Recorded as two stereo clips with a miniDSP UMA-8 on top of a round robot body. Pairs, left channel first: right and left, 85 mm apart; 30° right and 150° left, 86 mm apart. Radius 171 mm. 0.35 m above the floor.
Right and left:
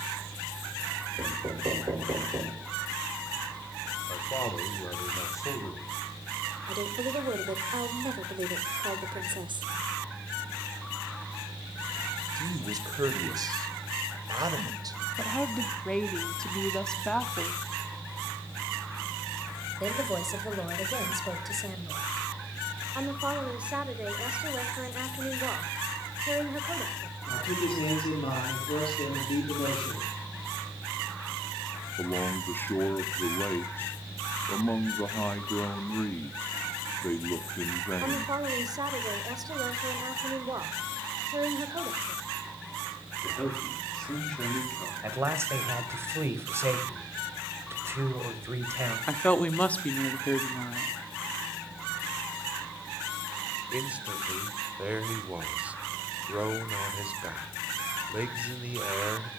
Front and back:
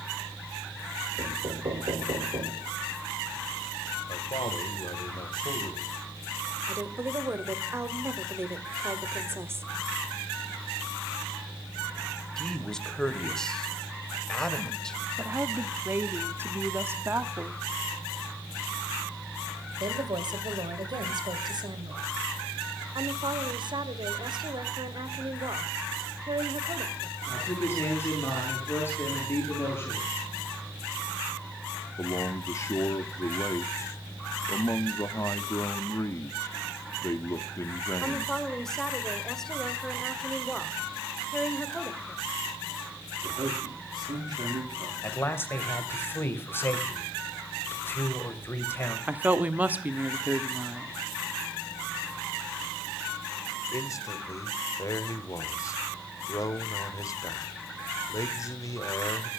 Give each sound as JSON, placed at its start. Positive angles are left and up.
{"t": 1.2, "sound": "knocking", "azimuth_deg": 140, "distance_m": 1.9}
{"t": 4.1, "sound": "a man speaking", "azimuth_deg": -40, "distance_m": 3.0}
{"t": 6.7, "sound": "a woman speaking", "azimuth_deg": 95, "distance_m": 2.0}
{"t": 12.4, "sound": "a man speaking", "azimuth_deg": 55, "distance_m": 2.5}
{"t": 15.2, "sound": "a woman speaking", "azimuth_deg": -165, "distance_m": 1.3}
{"t": 19.8, "sound": "a woman speaking", "azimuth_deg": 180, "distance_m": 2.5}
{"t": 22.9, "sound": "a woman speaking", "azimuth_deg": 165, "distance_m": 2.5}
{"t": 27.3, "sound": "a man speaking", "azimuth_deg": -95, "distance_m": 9.5}
{"t": 32.0, "sound": "a man speaking", "azimuth_deg": -45, "distance_m": 1.4}
{"t": 38.0, "sound": "a woman speaking", "azimuth_deg": 55, "distance_m": 2.0}
{"t": 43.2, "sound": "a man speaking", "azimuth_deg": -170, "distance_m": 7.5}
{"t": 45.0, "sound": "a man speaking", "azimuth_deg": 30, "distance_m": 3.0}
{"t": 49.1, "sound": "a woman speaking", "azimuth_deg": -155, "distance_m": 1.6}
{"t": 53.7, "sound": "a man speaking", "azimuth_deg": 15, "distance_m": 2.0}